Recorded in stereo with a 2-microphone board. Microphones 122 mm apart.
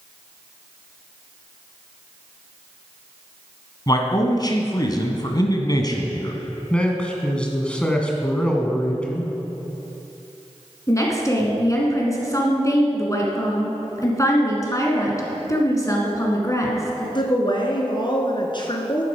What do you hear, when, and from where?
3.9 s a man speaking: 35° left (ahead or behind), 1.4 m
6.7 s a man speaking: 10° left (ahead or behind), 1.6 m
10.9 s a woman speaking: 30° left (ahead or behind), 2 m
17.1 s a woman speaking: 45° left (ahead or behind), 1.9 m